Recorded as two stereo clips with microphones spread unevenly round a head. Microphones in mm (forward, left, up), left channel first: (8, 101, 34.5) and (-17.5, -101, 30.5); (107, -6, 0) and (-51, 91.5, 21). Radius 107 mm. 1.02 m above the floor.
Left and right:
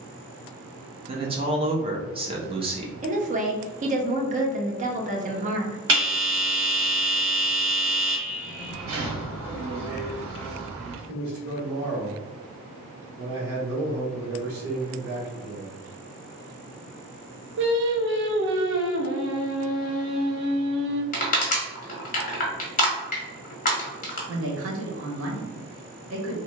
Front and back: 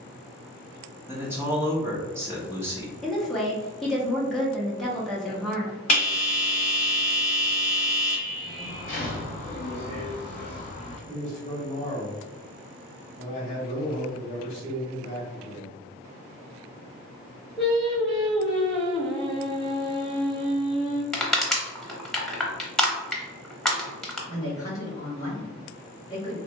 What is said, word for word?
Then it's all over, said Lucy. In this way, he does more good than the devil does him harm. He was to go tomorrow, when I had little hope of ever seeing him back again. When they hunted upon one, they could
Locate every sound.
1.1 s a man speaking: 130° right, 0.8 m
3.0 s a woman speaking: 110° right, 0.6 m
5.9 s a bell: 85° right, 1.2 m
11.1 s a man speaking: 120° right, 1.3 m
17.6 s singing: 120° right, 0.6 m
21.1 s crushing: 65° left, 0.8 m
24.3 s a woman speaking: 105° right, 1.2 m